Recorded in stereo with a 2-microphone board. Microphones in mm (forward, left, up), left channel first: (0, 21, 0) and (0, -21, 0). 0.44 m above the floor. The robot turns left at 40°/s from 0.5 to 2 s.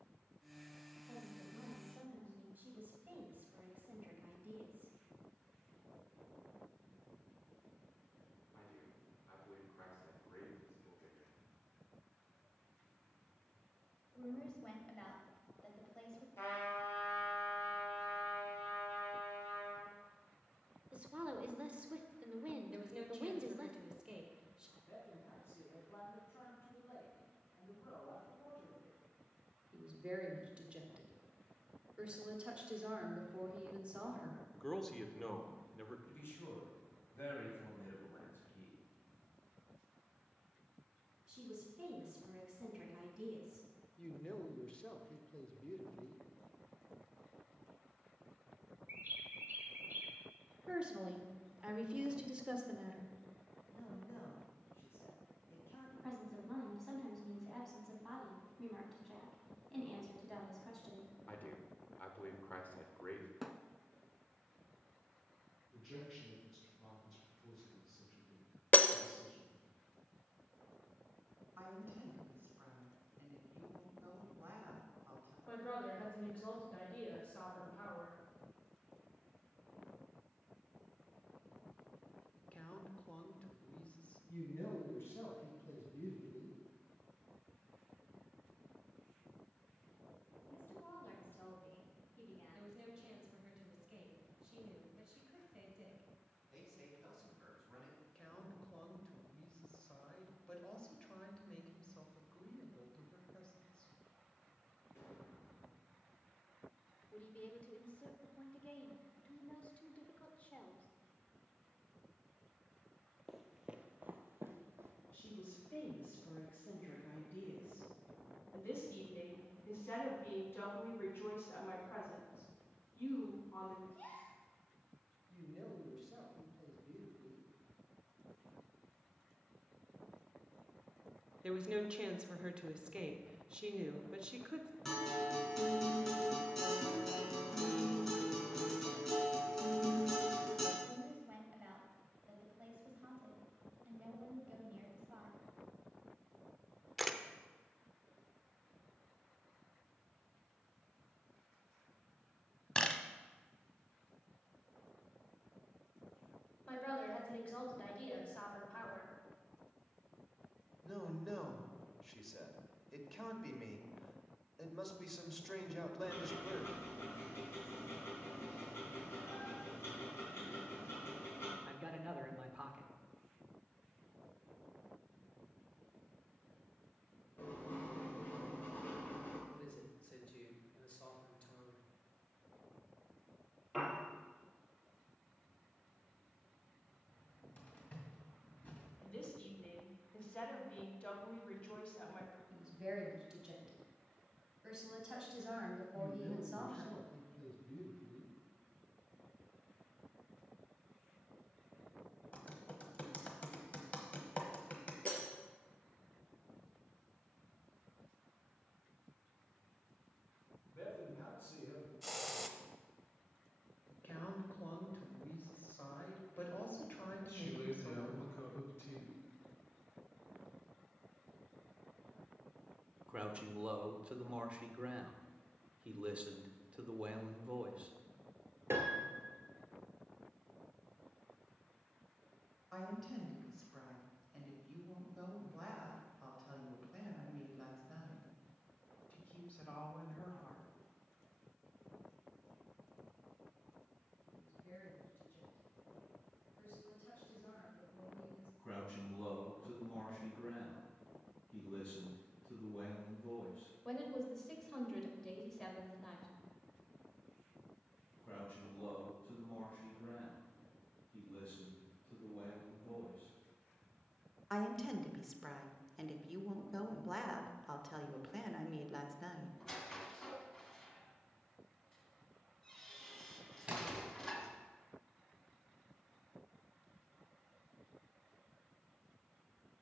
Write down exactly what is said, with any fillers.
According to Mike Sutherland, she was famous for eccentric ideas. I do. I believe Christ had great physical vision. Rumors went about that the place would... The swallow is less swift than the wind. There was no the chance for her to escape. Captain might see her plan return to the lake and row at the water wheel. He was very much dejected. Ursula touched his arm before he even saw her. Girls he had known never... To be sure, very formidable and key. She was famous for eccentric ideas. You know yourself he plays beautifully. Personally, I refuse to discuss the matter. No, no, she said. It can't... Presence of mind sometimes means absence of body, remarked Jack, in answer to Donna's question. I do. I believe Christ had great... Rejection of Mister Martin's proposal is such a big decision. I intend to, Miss Brown, and if you won't go, why, I'll tell you. My brother has an exalted idea of sovereign power. Count clung to Louise's... You know yourself he plays beautifully. Mister Waldron has told me, he began. There was no chance for her to escape. She knew, but she could save Dick. They saved Felsenburgh's running... Count clung to Louise's side, but also tried to make himself agreeable to her cousins. Would he be able to insert the point again between those two difficult shells? She was famous for eccentric ideas. And this evening, instead of being doubly rejoiced at my presence, you on the... You know yourself he plays beautifully. There was no chance for her to escape. She knew, but she could... Rumors went about that the place was haunted, and no one would go near the spot. My brother has an exalted idea of sovereign power. No, no, she said. It can't be me. It must be some strange outlandish bird. I've got another in my pocket. What is it? Said Jude in a softened tone. This evening, instead of being doubly rejoiced at my... He was very much dejected. Ursula touched his arm before you he even saw her. He plays beautifully. Bevan can't see her. Count clung to Louise's side, but also tried to... She laid down a cup of tea. Crouching low to the marshy ground, he listened to the wailing voice. I intended, Miss Brown, and if you won't go, why, I'll tell you a plan I made last night. She keeps it all in her heart. He was very much dejected. Ursula touched his arm before he even... Crouching low to the marshy ground, he listened to the wailing voice. When it was the six hundred and eighty-seventh night. Crouching low to the marshy ground, he listened to the wailing voice. I intend to be spry, and if you won't go and blab, I'll tell you a plan I made last night.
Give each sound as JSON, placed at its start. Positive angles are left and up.
{"t": 1.1, "sound": "a woman speaking", "azimuth_deg": 175, "distance_m": 2.5}
{"t": 2.5, "sound": "a woman speaking", "side_deg": -45, "distance_m": 2.0}
{"t": 8.5, "sound": "a man speaking", "side_deg": 70, "distance_m": 5.0}
{"t": 14.2, "sound": "a woman speaking", "side_deg": 20, "distance_m": 2.0}
{"t": 16.4, "sound": "a trumpet", "side_deg": 75, "distance_m": 3.5}
{"t": 20.9, "sound": "a woman speaking", "side_deg": -35, "distance_m": 1.0}
{"t": 22.7, "sound": "a woman speaking", "side_deg": -20, "distance_m": 1.2}
{"t": 24.8, "sound": "a man speaking", "side_deg": 70, "distance_m": 3.0}
{"t": 29.7, "sound": "a woman speaking", "side_deg": -25, "distance_m": 1.5}
{"t": 34.5, "sound": "a man speaking", "side_deg": 10, "distance_m": 0.9}
{"t": 36.1, "sound": "a man speaking", "side_deg": 65, "distance_m": 3.0}
{"t": 41.3, "sound": "a woman speaking", "side_deg": -15, "distance_m": 3.0}
{"t": 44.0, "sound": "a man speaking", "side_deg": 25, "distance_m": 0.9}
{"t": 48.9, "sound": "a bird", "side_deg": -55, "distance_m": 1.7}
{"t": 50.7, "sound": "a woman speaking", "side_deg": -25, "distance_m": 1.1}
{"t": 53.7, "sound": "a man speaking", "side_deg": 70, "distance_m": 2.5}
{"t": 56.0, "sound": "a woman speaking", "side_deg": 5, "distance_m": 3.0}
{"t": 61.3, "sound": "a man speaking", "side_deg": 40, "distance_m": 0.9}
{"t": 63.4, "sound": "a thud", "side_deg": -5, "distance_m": 0.5}
{"t": 65.7, "sound": "a man speaking", "side_deg": 10, "distance_m": 4.0}
{"t": 68.7, "sound": "breaking glass", "side_deg": 40, "distance_m": 0.5}
{"t": 71.6, "sound": "a woman speaking", "side_deg": -55, "distance_m": 3.0}
{"t": 75.5, "sound": "a woman speaking", "side_deg": 35, "distance_m": 2.0}
{"t": 82.4, "sound": "a woman speaking", "side_deg": 30, "distance_m": 1.0}
{"t": 84.3, "sound": "a man speaking", "side_deg": 75, "distance_m": 3.0}
{"t": 90.5, "sound": "a woman speaking", "side_deg": 50, "distance_m": 3.0}
{"t": 92.5, "sound": "a woman speaking", "side_deg": -20, "distance_m": 3.0}
{"t": 96.5, "sound": "a man speaking", "side_deg": -5, "distance_m": 3.5}
{"t": 98.0, "sound": "a woman speaking", "side_deg": 20, "distance_m": 1.8}
{"t": 105.0, "sound": "an explosion", "side_deg": 70, "distance_m": 5.0}
{"t": 107.1, "sound": "a woman speaking", "side_deg": 35, "distance_m": 1.1}
{"t": 113.3, "sound": "footsteps", "side_deg": 0, "distance_m": 0.8}
{"t": 115.1, "sound": "a woman speaking", "side_deg": 55, "distance_m": 1.8}
{"t": 118.5, "sound": "a woman speaking", "side_deg": 65, "distance_m": 4.0}
{"t": 123.9, "sound": "a gasp", "side_deg": 40, "distance_m": 1.4}
{"t": 125.3, "sound": "a man speaking", "side_deg": -10, "distance_m": 2.5}
{"t": 131.4, "sound": "a woman speaking", "side_deg": -25, "distance_m": 0.9}
{"t": 134.8, "sound": "a guitar", "side_deg": 5, "distance_m": 3.0}
{"t": 140.8, "sound": "a woman speaking", "side_deg": -35, "distance_m": 2.0}
{"t": 147.0, "sound": "a camera shutter", "side_deg": 0, "distance_m": 0.6}
{"t": 152.8, "sound": "a camera shutter", "side_deg": 15, "distance_m": 0.6}
{"t": 156.7, "sound": "a woman speaking", "side_deg": 40, "distance_m": 3.0}
{"t": 160.8, "sound": "a man speaking", "side_deg": 10, "distance_m": 1.3}
{"t": 166.0, "sound": "ticking", "side_deg": 70, "distance_m": 4.0}
{"t": 171.7, "sound": "a man speaking", "side_deg": -25, "distance_m": 1.0}
{"t": 177.4, "sound": "writing", "side_deg": 50, "distance_m": 2.0}
{"t": 179.5, "sound": "a man speaking", "side_deg": 30, "distance_m": 1.8}
{"t": 183.7, "sound": "a piano", "side_deg": -5, "distance_m": 4.0}
{"t": 187.1, "sound": "a cupboard door", "side_deg": 40, "distance_m": 2.0}
{"t": 189.0, "sound": "a woman speaking", "side_deg": 35, "distance_m": 2.5}
{"t": 192.5, "sound": "a woman speaking", "side_deg": -20, "distance_m": 2.5}
{"t": 195.9, "sound": "a man speaking", "side_deg": 25, "distance_m": 3.5}
{"t": 202.3, "sound": "typing on a keyboard", "side_deg": 40, "distance_m": 1.2}
{"t": 205.1, "sound": "breaking glass", "side_deg": 30, "distance_m": 3.5}
{"t": 210.7, "sound": "a man speaking", "side_deg": 50, "distance_m": 5.0}
{"t": 212.0, "sound": "a hiss", "side_deg": 0, "distance_m": 0.7}
{"t": 213.9, "sound": "a woman speaking", "side_deg": 55, "distance_m": 2.0}
{"t": 217.3, "sound": "a woman speaking", "side_deg": 70, "distance_m": 3.5}
{"t": 223.1, "sound": "a man speaking", "side_deg": -30, "distance_m": 0.9}
{"t": 228.7, "sound": "a piano", "side_deg": -80, "distance_m": 1.4}
{"t": 232.7, "sound": "a woman speaking", "side_deg": 0, "distance_m": 2.5}
{"t": 239.1, "sound": "a woman speaking", "side_deg": 40, "distance_m": 2.5}
{"t": 244.3, "sound": "a woman speaking", "side_deg": 40, "distance_m": 5.0}
{"t": 248.6, "sound": "a man speaking", "side_deg": 20, "distance_m": 4.0}
{"t": 253.8, "sound": "a woman speaking", "side_deg": 5, "distance_m": 1.9}
{"t": 258.2, "sound": "a man speaking", "side_deg": 35, "distance_m": 2.5}
{"t": 264.5, "sound": "a woman speaking", "side_deg": 5, "distance_m": 1.0}
{"t": 269.6, "sound": "a squeak", "side_deg": 15, "distance_m": 1.5}
{"t": 273.7, "sound": "a splash", "side_deg": -30, "distance_m": 1.8}